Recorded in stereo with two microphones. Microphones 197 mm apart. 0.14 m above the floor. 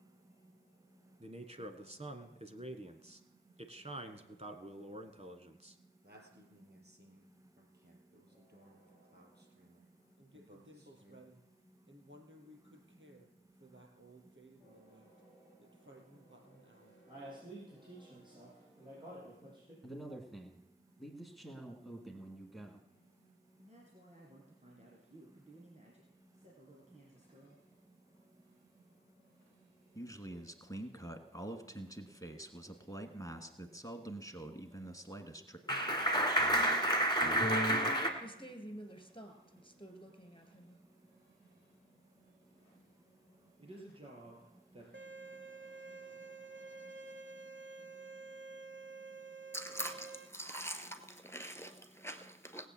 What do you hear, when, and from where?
1.2 s a man speaking: 30° right (ahead or behind), 1.2 m
6.0 s a man speaking: 55° right (ahead or behind), 3.5 m
10.2 s a man speaking: 70° right (ahead or behind), 3 m
17.1 s a man speaking: 25° right (ahead or behind), 6 m
19.8 s a man speaking: centre (ahead or behind), 1.8 m
23.6 s a man speaking: 35° right (ahead or behind), 2.5 m
29.9 s a man speaking: 15° left (ahead or behind), 1.1 m
35.7 s a clap: 20° left (ahead or behind), 1.7 m
38.2 s a woman speaking: 25° left (ahead or behind), 1.9 m
43.6 s a woman speaking: 25° right (ahead or behind), 3 m
44.9 s a violin: 70° right (ahead or behind), 1.4 m
49.5 s chewing: 15° left (ahead or behind), 0.7 m